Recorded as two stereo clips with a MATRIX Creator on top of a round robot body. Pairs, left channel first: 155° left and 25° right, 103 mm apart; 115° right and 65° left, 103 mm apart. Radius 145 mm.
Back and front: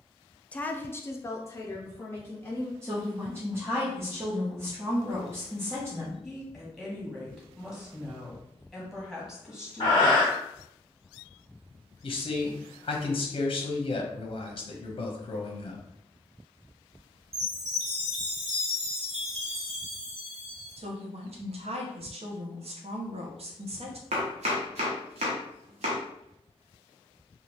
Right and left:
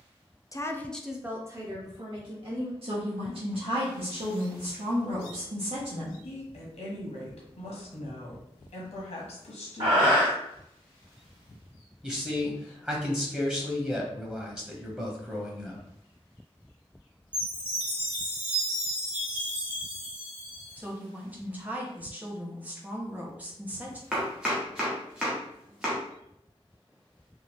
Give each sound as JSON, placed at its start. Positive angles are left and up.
{"t": 0.5, "sound": "a woman speaking", "azimuth_deg": -135, "distance_m": 0.6}
{"t": 2.8, "sound": "a woman speaking", "azimuth_deg": 40, "distance_m": 0.8}
{"t": 6.2, "sound": "a woman speaking", "azimuth_deg": -110, "distance_m": 1.2}
{"t": 9.8, "sound": "breathing", "azimuth_deg": 100, "distance_m": 1.4}
{"t": 12.0, "sound": "a man speaking", "azimuth_deg": 145, "distance_m": 0.7}
{"t": 17.3, "sound": "a chime", "azimuth_deg": -10, "distance_m": 0.7}
{"t": 20.8, "sound": "a woman speaking", "azimuth_deg": -5, "distance_m": 0.7}
{"t": 24.1, "sound": "chopping", "azimuth_deg": -15, "distance_m": 0.5}